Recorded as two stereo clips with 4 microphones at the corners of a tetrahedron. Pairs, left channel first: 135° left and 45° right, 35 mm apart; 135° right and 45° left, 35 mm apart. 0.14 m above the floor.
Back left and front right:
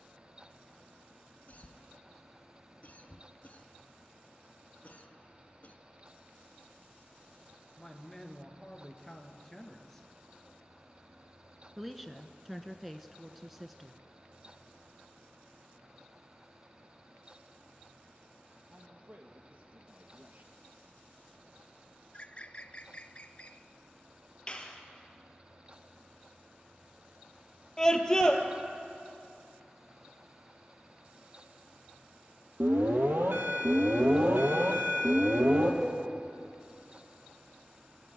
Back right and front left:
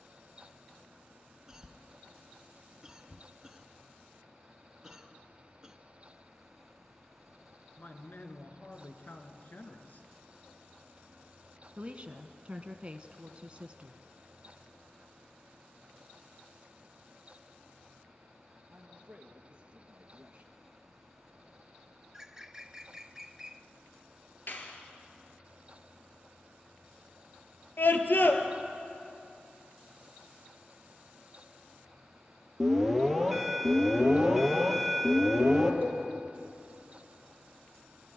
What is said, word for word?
My men will hardly count as generous. Felicia turned her face towards her sister. I'm afraid that this is a digression. Erce!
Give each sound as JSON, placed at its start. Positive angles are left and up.
{"t": 1.5, "sound": "a cough", "azimuth_deg": 115, "distance_m": 1.5}
{"t": 7.8, "sound": "a man speaking", "azimuth_deg": -140, "distance_m": 2.0}
{"t": 11.8, "sound": "a woman speaking", "azimuth_deg": 40, "distance_m": 1.2}
{"t": 18.7, "sound": "a man speaking", "azimuth_deg": -10, "distance_m": 2.5}
{"t": 22.1, "sound": "a bird", "azimuth_deg": 115, "distance_m": 0.6}
{"t": 24.5, "sound": "a clap", "azimuth_deg": -160, "distance_m": 3.0}
{"t": 27.8, "sound": "a scream", "azimuth_deg": -150, "distance_m": 2.5}
{"t": 32.6, "sound": "an alarm", "azimuth_deg": -45, "distance_m": 2.5}
{"t": 35.8, "sound": "a cowbell", "azimuth_deg": -125, "distance_m": 4.0}